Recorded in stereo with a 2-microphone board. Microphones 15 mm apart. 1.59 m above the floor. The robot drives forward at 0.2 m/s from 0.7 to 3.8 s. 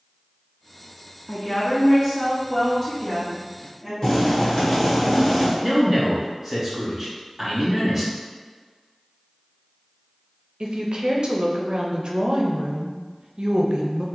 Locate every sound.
1.3 s a woman speaking: 25° left (ahead or behind), 0.5 m; by 3.9 s 10° left (ahead or behind), 1.0 m
4.0 s boiling: 35° left (ahead or behind), 1.1 m
5.6 s a man speaking: 20° right (ahead or behind), 1.3 m
10.6 s a woman speaking: 60° right (ahead or behind), 0.6 m